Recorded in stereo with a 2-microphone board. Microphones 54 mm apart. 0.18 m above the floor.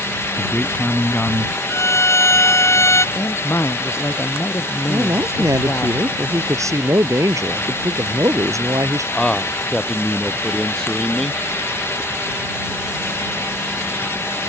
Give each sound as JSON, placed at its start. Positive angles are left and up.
{"t": 0.4, "sound": "a man speaking", "side_deg": 20}
{"t": 1.7, "sound": "a violin", "side_deg": 55}
{"t": 3.1, "sound": "a man speaking", "side_deg": 55}
{"t": 4.9, "sound": "a man speaking", "side_deg": -70}
{"t": 9.1, "sound": "a man speaking", "side_deg": 10}